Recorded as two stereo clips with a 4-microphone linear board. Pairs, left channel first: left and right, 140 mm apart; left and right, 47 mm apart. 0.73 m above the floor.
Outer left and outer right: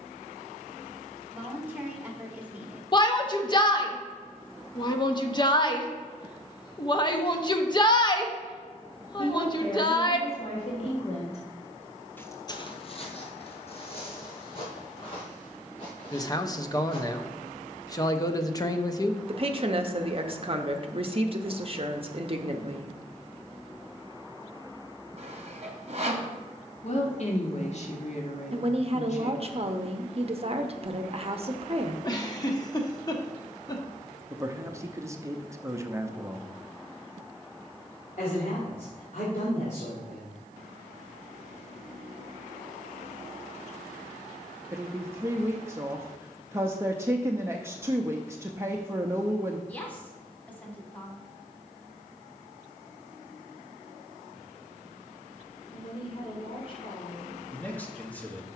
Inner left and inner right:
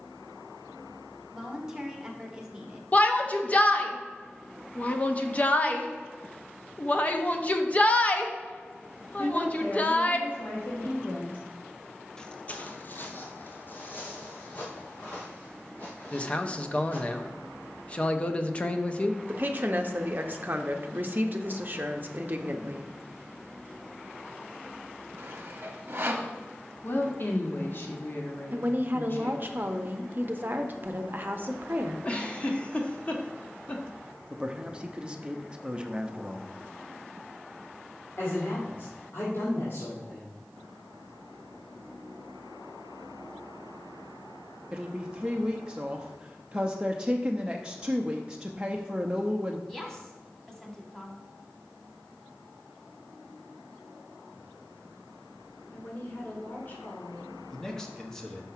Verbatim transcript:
Voluntary effort is needed. Why won't you die? Why won't you die? Why won't you die? Why won't you die? His house is gone now. Shall I go to the train with you? The patroness of the ex-convict received this assurance indignantly. Well, anyway, she reiterated. When he had a large following, he desired to put up a house of prayer. But perhaps he could escape exposure after all. As it happens, I've done that sort of thing. It'll be three weeks off, because they're taking the next two weeks to pay for an old one. Yes, assented Father. When he had a large following. The next incident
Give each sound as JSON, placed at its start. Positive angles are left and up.
{"t": 1.3, "sound": "a woman speaking", "side_deg": -10, "distance_m": 1.6}
{"t": 2.9, "sound": "a shout", "side_deg": 35, "distance_m": 0.8}
{"t": 9.2, "sound": "a woman speaking", "side_deg": 45, "distance_m": 1.3}
{"t": 12.2, "sound": "footsteps", "side_deg": 15, "distance_m": 0.9}
{"t": 16.1, "sound": "a man speaking", "side_deg": 25, "distance_m": 0.6}
{"t": 19.3, "sound": "a woman speaking", "side_deg": -40, "distance_m": 0.7}
{"t": 25.2, "sound": "sawing", "side_deg": -50, "distance_m": 1.0}
{"t": 26.8, "sound": "a woman speaking", "side_deg": 55, "distance_m": 1.4}
{"t": 28.5, "sound": "a woman speaking", "side_deg": -45, "distance_m": 0.7}
{"t": 32.0, "sound": "a giggle", "side_deg": 30, "distance_m": 0.9}
{"t": 34.3, "sound": "a man speaking", "side_deg": -20, "distance_m": 0.7}
{"t": 38.2, "sound": "a man speaking", "side_deg": 65, "distance_m": 2.5}
{"t": 44.7, "sound": "a woman speaking", "side_deg": -20, "distance_m": 0.6}
{"t": 49.7, "sound": "a woman speaking", "side_deg": 10, "distance_m": 1.6}
{"t": 55.7, "sound": "a woman speaking", "side_deg": 40, "distance_m": 2.0}
{"t": 57.5, "sound": "a man speaking", "side_deg": 10, "distance_m": 1.1}